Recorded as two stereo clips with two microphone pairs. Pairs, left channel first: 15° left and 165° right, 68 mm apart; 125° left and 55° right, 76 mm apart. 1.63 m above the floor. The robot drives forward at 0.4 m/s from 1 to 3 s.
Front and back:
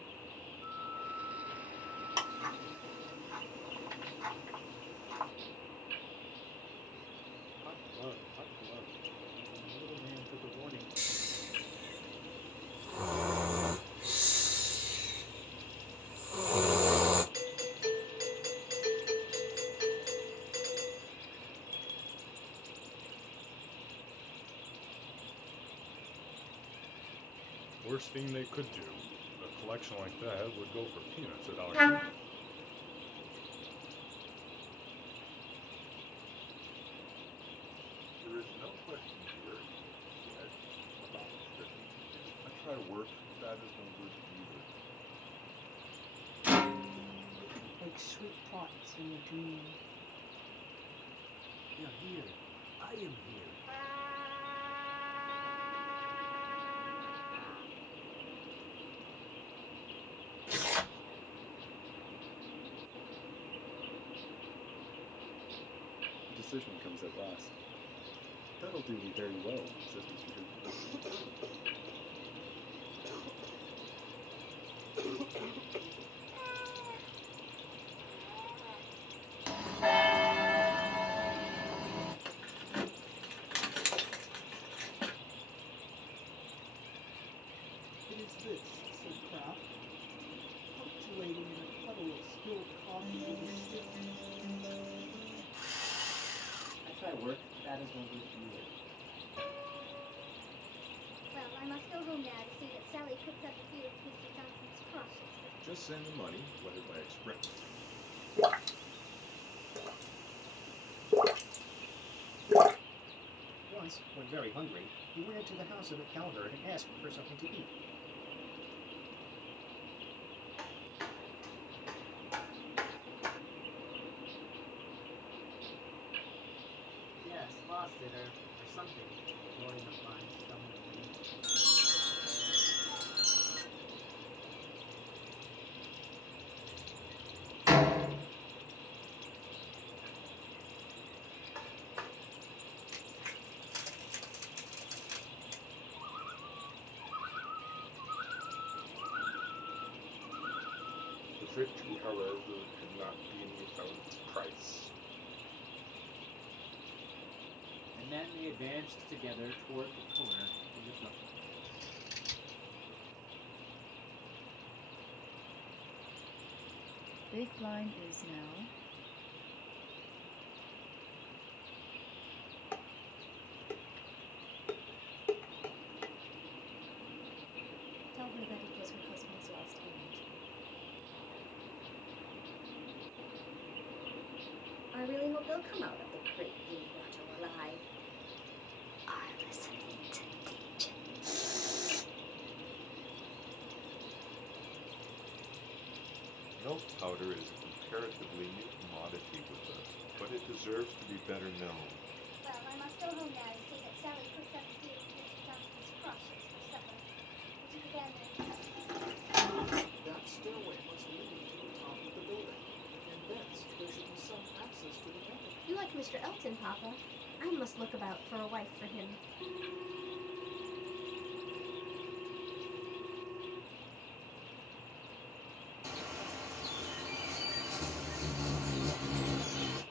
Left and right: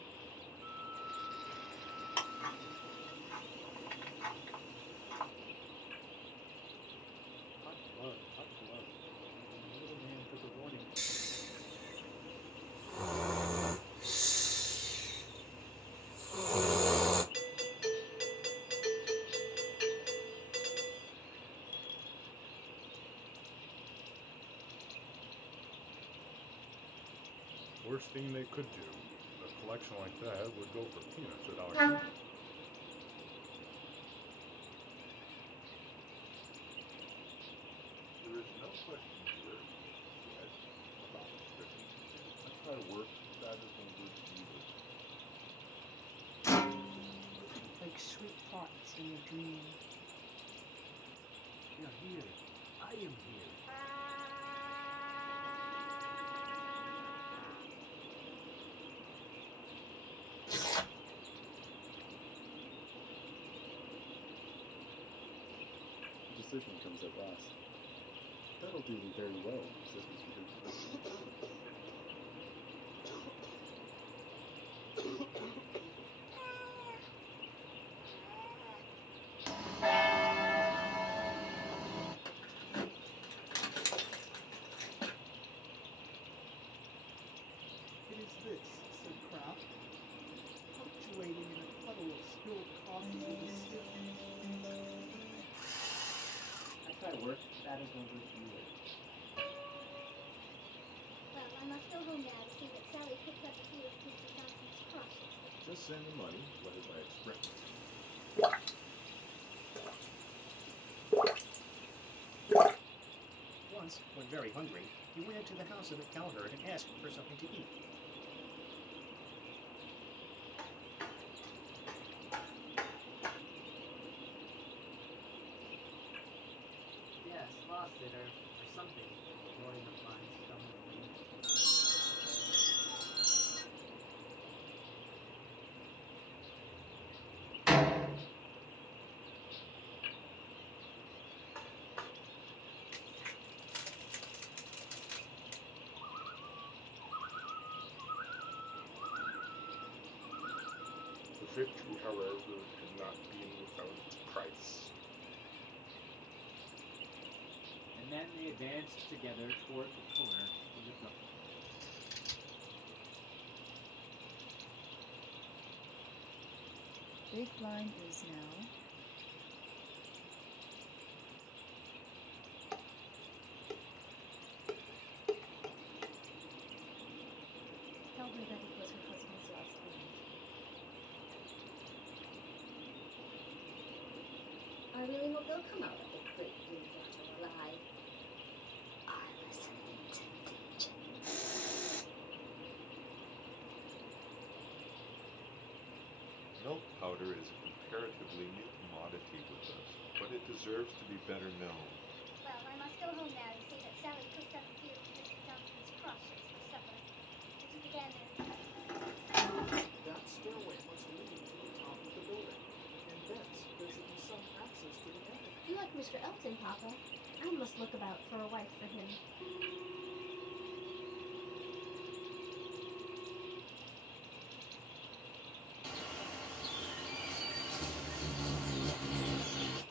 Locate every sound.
0.6 s a flute: 120° right, 0.8 m; by 3.2 s 150° right, 1.4 m
2.2 s ticking: 175° right, 1.6 m
7.7 s a man speaking: 155° left, 1.0 m
11.0 s snoring: 170° right, 1.2 m
17.3 s a doorbell: 145° right, 2 m
21.7 s a bell: 125° right, 0.6 m
27.8 s a man speaking: 85° right, 0.5 m
31.7 s a trumpet: 95° left, 0.8 m
38.2 s a man speaking: 170° left, 1.6 m
42.5 s a man speaking: 120° left, 0.9 m
46.4 s a rattle: 140° left, 0.6 m
47.8 s a woman speaking: 150° right, 1.1 m
51.8 s a man speaking: 165° left, 0.7 m
53.7 s a trumpet: 170° left, 1.2 m
60.5 s tearing paper: 140° left, 1.2 m
66.3 s a man speaking: 115° left, 0.7 m
70.6 s a cough: 150° left, 0.9 m
76.2 s a cat meowing: 155° right, 0.8 m
79.5 s a bell: 125° right, 1.0 m
82.2 s keys jangling: 115° left, 1.4 m
88.1 s a woman speaking: 150° right, 1.2 m
93.0 s a guitar: 170° right, 1.8 m
95.5 s sawing: 155° left, 2.5 m
96.8 s a man speaking: 145° left, 1.6 m
99.4 s a piano: 145° right, 2.5 m
101.3 s a woman speaking: 120° left, 1.1 m
105.6 s a man speaking: 105° left, 1.4 m
107.4 s a pop: 175° right, 0.9 m
113.7 s a man speaking: 150° right, 1.1 m
120.6 s footsteps: 95° left, 1.6 m; by 123.4 s 175° left, 2 m
127.2 s a man speaking: 160° left, 2.5 m
131.4 s a chime: 120° left, 1.4 m
136.3 s a sliding door: 130° left, 2 m
137.7 s a door slam: 140° right, 1.1 m
141.6 s footsteps: straight behind, 2.5 m
142.9 s a crack: 170° right, 2 m
145.9 s a bird: 160° left, 2.0 m
151.4 s a man speaking: 160° right, 1.3 m
158.0 s a man speaking: 165° left, 0.8 m
160.1 s a bell: 160° right, 1.5 m
161.6 s scissors: 170° left, 2.5 m
167.3 s a woman speaking: 80° left, 0.5 m
172.7 s dishes clattering: 45° left, 0.7 m
178.1 s a woman speaking: 130° right, 0.8 m
184.9 s a woman speaking: 130° left, 1.6 m
189.1 s whispering: 105° left, 1.3 m
191.2 s a hiss: 170° right, 0.8 m
196.6 s a man speaking: 120° right, 0.6 m
202.4 s a woman speaking: 160° right, 2 m
208.4 s a door slam: straight behind, 1.2 m
210.0 s a woman speaking: 175° right, 2 m
215.7 s a woman speaking: 110° left, 1.2 m
219.4 s a ringtone: 110° left, 2 m
225.8 s a bird: 165° right, 2.5 m